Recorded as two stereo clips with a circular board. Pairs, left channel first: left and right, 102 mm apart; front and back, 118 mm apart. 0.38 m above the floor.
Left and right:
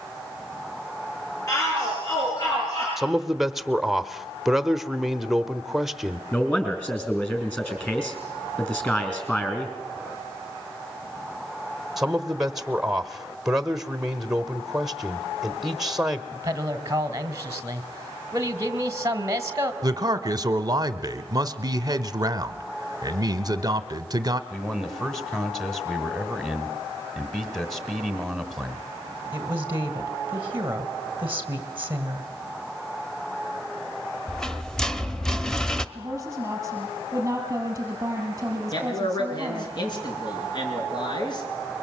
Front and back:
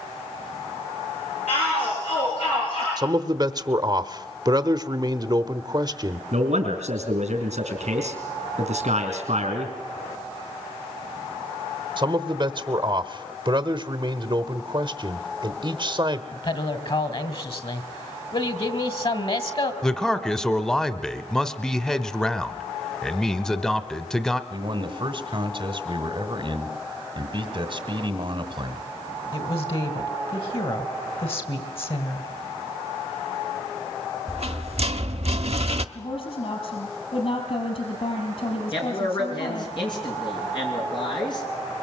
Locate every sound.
1.5 s a shout: 30° left, 6.5 m; by 2.9 s 40° left, 5.5 m
3.0 s a man speaking: 175° right, 0.9 m
6.3 s a man speaking: 165° left, 4 m
12.0 s a man speaking: 175° right, 1.0 m
16.3 s a man speaking: 35° right, 1.6 m
19.8 s a man speaking: 80° right, 1.0 m
24.5 s a man speaking: 175° left, 1.8 m
29.3 s a woman speaking: 25° right, 1.9 m
34.3 s a rattle: 170° left, 0.6 m
36.0 s a woman speaking: 30° right, 3.5 m
38.7 s a man speaking: 50° left, 6 m